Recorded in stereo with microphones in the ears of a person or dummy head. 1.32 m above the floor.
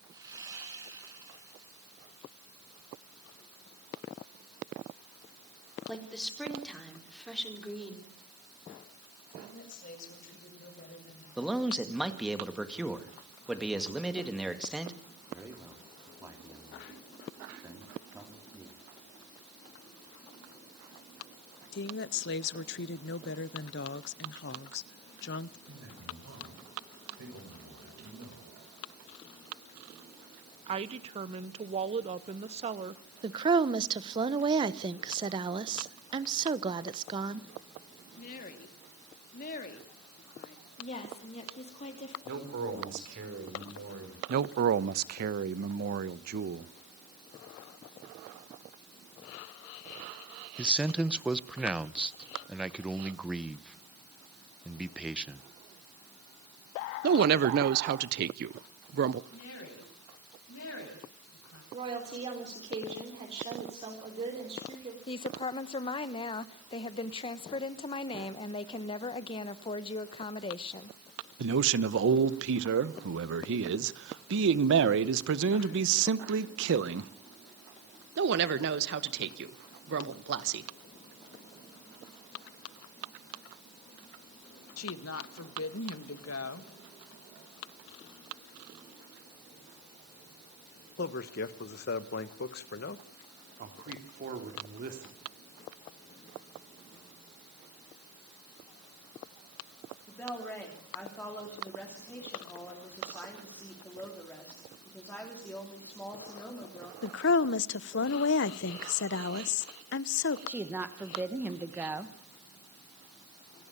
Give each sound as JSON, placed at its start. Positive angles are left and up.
{"t": 0.1, "sound": "sawing", "side_deg": -20, "distance_m": 5.0}
{"t": 5.9, "sound": "a woman speaking", "side_deg": 5, "distance_m": 4.0}
{"t": 9.3, "sound": "a woman speaking", "side_deg": 50, "distance_m": 8.0}
{"t": 11.4, "sound": "a man speaking", "side_deg": 0, "distance_m": 1.9}
{"t": 15.3, "sound": "a man speaking", "side_deg": -10, "distance_m": 3.5}
{"t": 21.7, "sound": "a woman speaking", "side_deg": 55, "distance_m": 0.8}
{"t": 25.7, "sound": "a man speaking", "side_deg": -85, "distance_m": 7.5}
{"t": 30.7, "sound": "a woman speaking", "side_deg": -30, "distance_m": 0.9}
{"t": 33.2, "sound": "a woman speaking", "side_deg": -25, "distance_m": 1.0}
{"t": 38.2, "sound": "a woman speaking", "side_deg": 50, "distance_m": 2.5}
{"t": 40.8, "sound": "a woman speaking", "side_deg": 40, "distance_m": 3.5}
{"t": 42.2, "sound": "a man speaking", "side_deg": -65, "distance_m": 5.5}
{"t": 44.3, "sound": "a man speaking", "side_deg": -55, "distance_m": 0.8}
{"t": 50.6, "sound": "a man speaking", "side_deg": -5, "distance_m": 0.8}
{"t": 57.0, "sound": "a woman speaking", "side_deg": -60, "distance_m": 0.6}
{"t": 59.3, "sound": "a woman speaking", "side_deg": 85, "distance_m": 10.0}
{"t": 61.7, "sound": "a woman speaking", "side_deg": -30, "distance_m": 3.5}
{"t": 65.1, "sound": "a woman speaking", "side_deg": 30, "distance_m": 1.1}
{"t": 71.4, "sound": "a man speaking", "side_deg": -75, "distance_m": 0.9}
{"t": 78.2, "sound": "a woman speaking", "side_deg": -65, "distance_m": 1.5}
{"t": 84.8, "sound": "a woman speaking", "side_deg": 85, "distance_m": 1.7}
{"t": 91.0, "sound": "a man speaking", "side_deg": 60, "distance_m": 1.2}
{"t": 93.6, "sound": "a man speaking", "side_deg": -45, "distance_m": 2.5}
{"t": 100.1, "sound": "a woman speaking", "side_deg": 15, "distance_m": 3.5}
{"t": 107.0, "sound": "a woman speaking", "side_deg": 70, "distance_m": 0.9}
{"t": 110.5, "sound": "a woman speaking", "side_deg": -5, "distance_m": 1.3}